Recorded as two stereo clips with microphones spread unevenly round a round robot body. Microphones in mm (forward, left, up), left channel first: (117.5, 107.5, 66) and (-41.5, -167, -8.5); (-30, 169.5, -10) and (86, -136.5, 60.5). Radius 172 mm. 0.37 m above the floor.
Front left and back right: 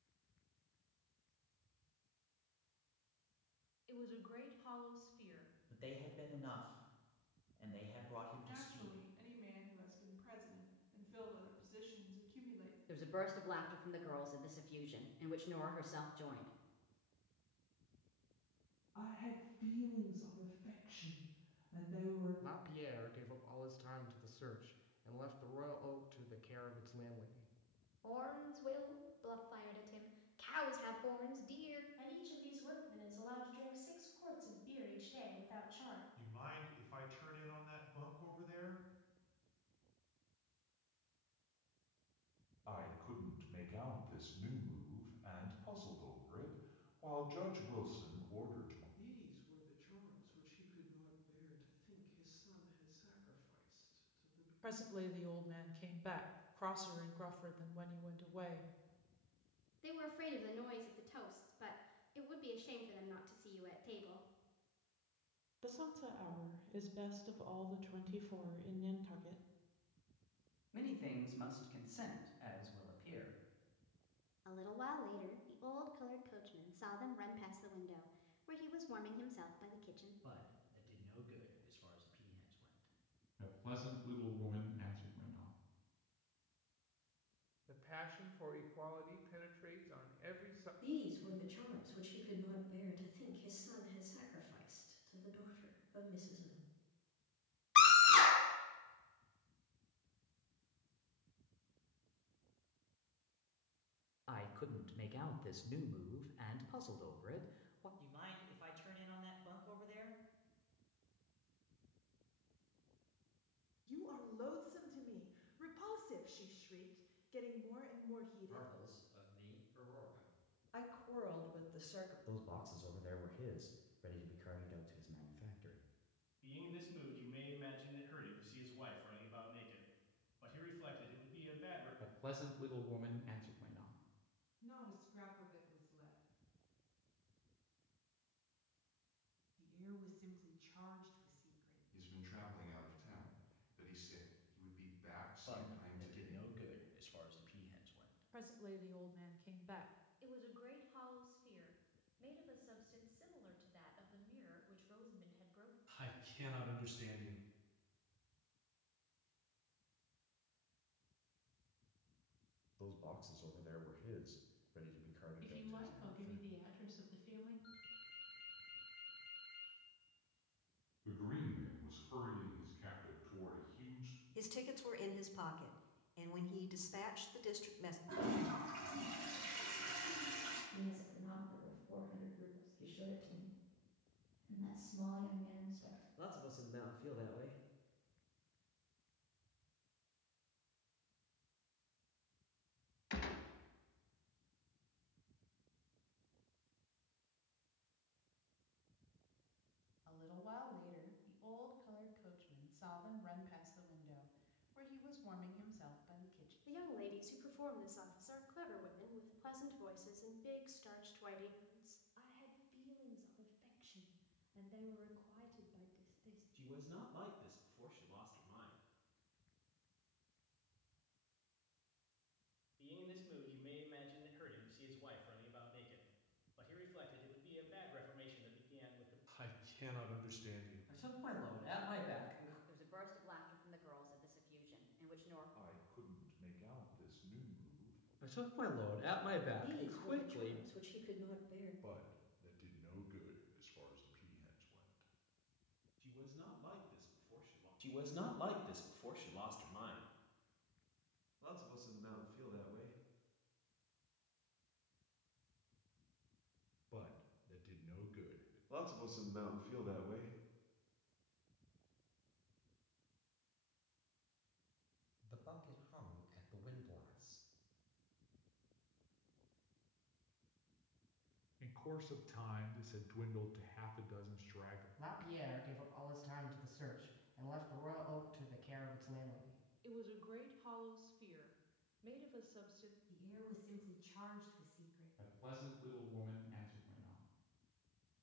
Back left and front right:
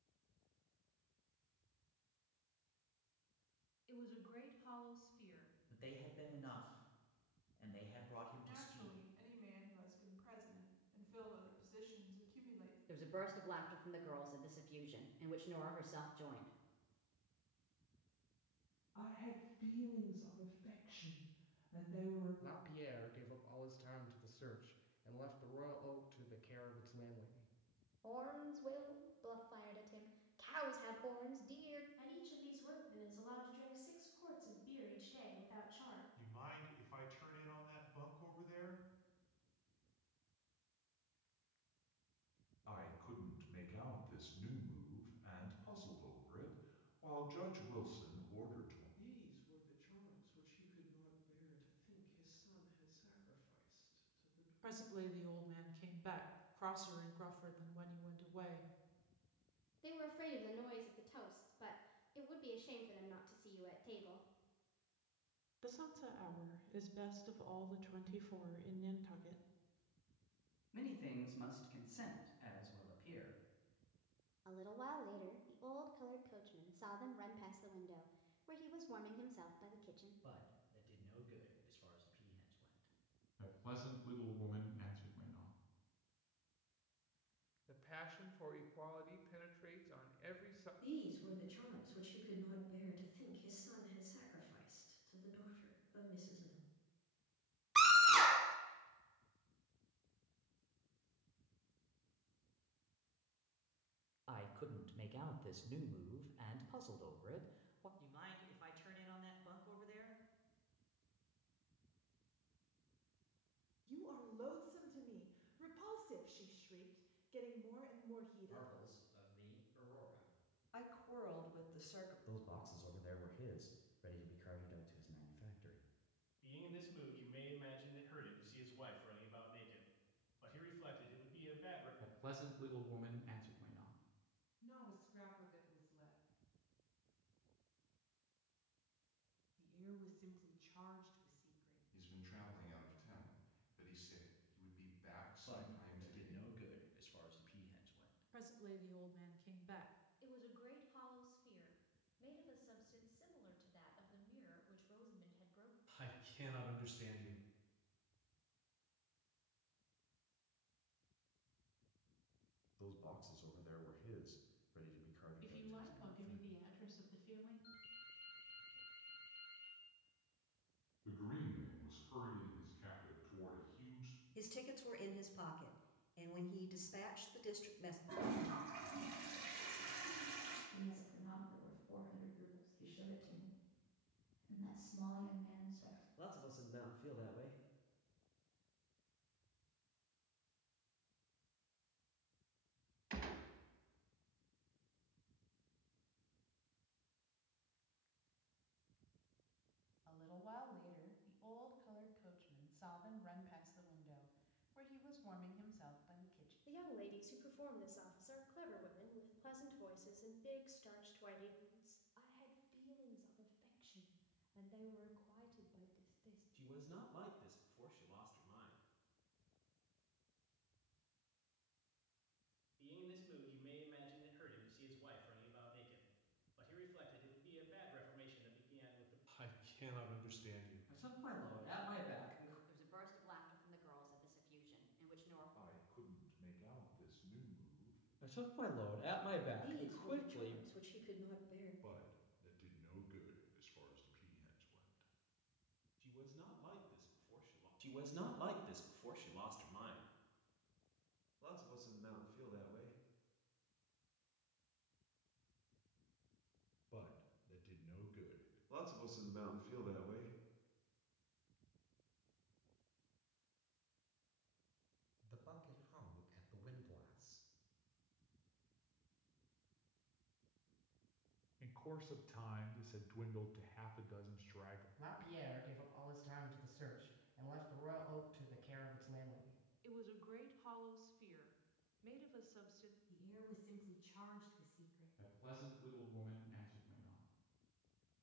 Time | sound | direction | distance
3.9 | a woman speaking | 60° left | 1.8 m
5.7 | a man speaking | 140° left | 1.7 m
8.4 | a woman speaking | 50° right | 3 m
12.9 | a woman speaking | straight ahead | 1.0 m
18.9 | a woman speaking | 95° left | 4.5 m
22.4 | a man speaking | 100° left | 1.0 m
28.0 | a woman speaking | 15° left | 1.6 m
32.0 | a woman speaking | 80° left | 3.5 m
36.2 | a man speaking | 135° left | 2.5 m
42.7 | a man speaking | 140° left | 2 m
49.0 | a woman speaking | 110° left | 5 m
54.6 | a woman speaking | 40° right | 1.3 m
59.8 | a woman speaking | 100° left | 1.1 m
65.6 | a woman speaking | 120° right | 0.9 m
70.7 | a man speaking | 80° left | 3 m
74.5 | a woman speaking | 20° left | 0.9 m
80.2 | a man speaking | 95° right | 2 m
83.4 | a man speaking | 130° left | 3.5 m
87.7 | a man speaking | straight behind | 1.0 m
90.8 | a woman speaking | 75° left | 3.5 m
97.8 | a scream | 60° left | 0.9 m
104.3 | a man speaking | 5° left | 1.0 m
108.0 | a man speaking | 120° right | 1.6 m
113.9 | a woman speaking | 5° left | 1.1 m
118.5 | a man speaking | 115° left | 4 m
120.7 | a woman speaking | 115° left | 1.6 m
122.3 | a man speaking | 120° left | 1.1 m
126.4 | a man speaking | 105° left | 3.5 m
132.0 | a man speaking | 45° right | 1.3 m
134.6 | a woman speaking | 95° left | 3.5 m
139.6 | a woman speaking | 120° right | 1.8 m
141.9 | a man speaking | 110° left | 5 m
145.5 | a man speaking | 60° left | 1.9 m
148.3 | a woman speaking | 90° right | 1.0 m
150.2 | a woman speaking | 170° left | 1.8 m
155.9 | a man speaking | 130° right | 2.5 m
162.8 | a man speaking | 125° left | 1.4 m
165.4 | a woman speaking | 100° left | 3 m
167.6 | a ringtone | 105° left | 3.5 m
171.1 | a man speaking | 85° left | 4 m
174.3 | a woman speaking | 65° left | 1.2 m
178.1 | a toilet flushing | 135° right | 2 m
180.7 | a woman speaking | 115° left | 4.5 m
186.2 | a man speaking | 120° left | 0.9 m
193.1 | a gunshot | straight ahead | 1.1 m
200.1 | a woman speaking | 30° left | 2 m
206.7 | a woman speaking | 75° left | 1.3 m
212.2 | a woman speaking | 155° right | 1.5 m
216.5 | a man speaking | 85° right | 1.8 m
222.8 | a man speaking | 20° right | 2 m
229.3 | a man speaking | 150° right | 1.0 m
230.9 | a man speaking | 80° left | 3 m
232.7 | a woman speaking | 60° right | 1.6 m
235.6 | a man speaking | 165° left | 1.4 m
238.2 | a man speaking | 105° left | 0.9 m
239.6 | a woman speaking | 135° left | 1.3 m
241.8 | a man speaking | 60° right | 2 m
246.0 | a man speaking | 95° right | 1.6 m
247.8 | a man speaking | 20° right | 1.5 m
251.4 | a man speaking | 120° right | 2 m
256.9 | a man speaking | 105° left | 1.4 m
258.7 | a man speaking | 45° right | 2 m
265.2 | a man speaking | 20° right | 2 m
271.6 | a man speaking | 70° left | 0.9 m
275.0 | a man speaking | 35° right | 2.5 m
279.8 | a woman speaking | 70° right | 1.0 m
283.1 | a woman speaking | 95° left | 2.5 m
285.2 | a man speaking | 60° left | 2.5 m